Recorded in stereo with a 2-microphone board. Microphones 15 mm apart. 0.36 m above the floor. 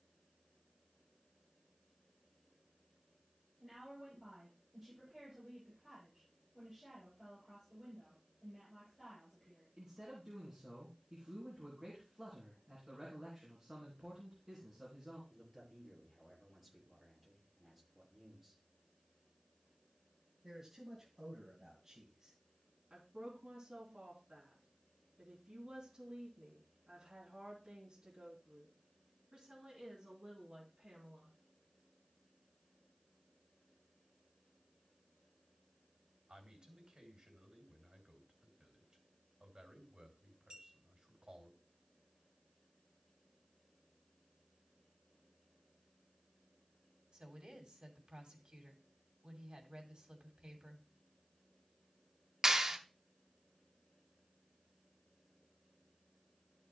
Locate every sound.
3.6 s a woman speaking: centre (ahead or behind), 6.5 m
9.8 s a man speaking: 20° right (ahead or behind), 3 m
15.3 s a man speaking: 10° right (ahead or behind), 6 m
20.4 s a man speaking: 30° right (ahead or behind), 2.5 m
22.9 s a woman speaking: 55° right (ahead or behind), 3.5 m
29.3 s a woman speaking: 45° right (ahead or behind), 4 m
36.3 s a man speaking: 55° right (ahead or behind), 2.5 m
40.5 s a clink: 80° right, 3.5 m
47.1 s a woman speaking: 60° right (ahead or behind), 2 m
52.4 s a clap: 30° right (ahead or behind), 0.9 m